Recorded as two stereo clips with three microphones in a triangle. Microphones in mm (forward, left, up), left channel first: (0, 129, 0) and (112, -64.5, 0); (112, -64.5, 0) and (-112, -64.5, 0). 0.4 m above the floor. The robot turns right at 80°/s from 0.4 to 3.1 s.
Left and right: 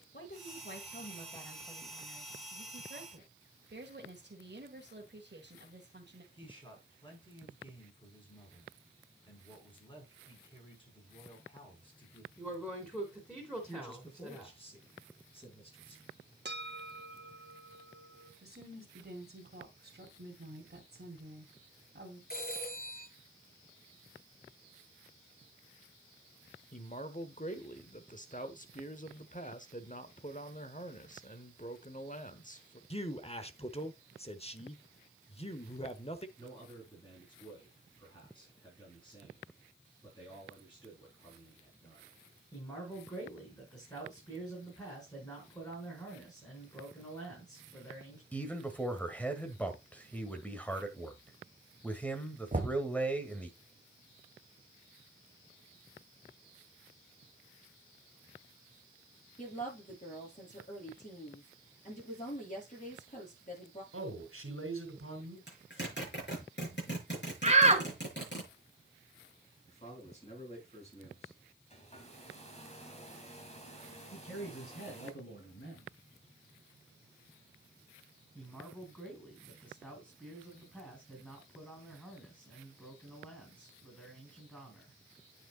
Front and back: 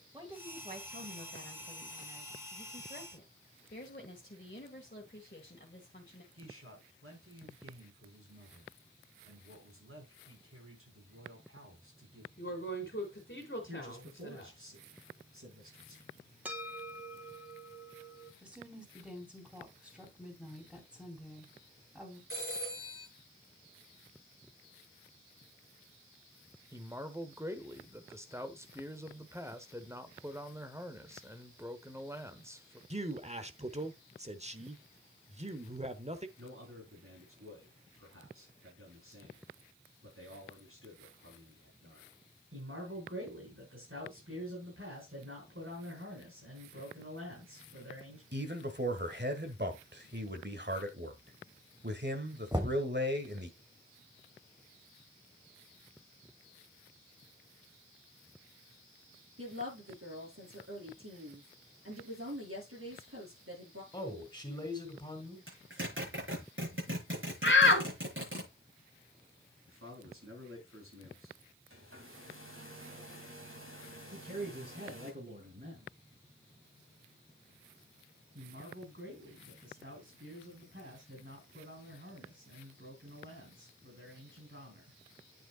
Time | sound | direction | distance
0.1 | a woman speaking | 105° left | 1.8 m
6.3 | a man speaking | 175° right | 5 m
12.4 | a woman speaking | 35° left | 3 m
13.7 | a man speaking | 175° right | 4 m
16.4 | a bell | 95° right | 1.8 m
18.4 | a woman speaking | 90° right | 2.5 m
22.3 | a phone ringing | 165° left | 5.5 m
26.7 | a man speaking | 110° left | 1.0 m
32.9 | a man speaking | 155° left | 0.9 m
36.4 | a man speaking | 175° right | 4.5 m
42.5 | a man speaking | 170° right | 4.5 m
48.3 | a man speaking | 160° right | 1.6 m
52.5 | knocking | 110° right | 1.1 m
59.4 | a woman speaking | 175° left | 6.5 m
63.9 | a man speaking | 70° right | 3 m
65.5 | a zipper | 155° left | 6 m
67.4 | a shout | 5° right | 1.4 m
69.7 | a man speaking | straight behind | 5 m
71.7 | a hair dryer | 175° left | 2.5 m
74.1 | a man speaking | 145° left | 4 m
78.3 | a man speaking | 155° right | 4 m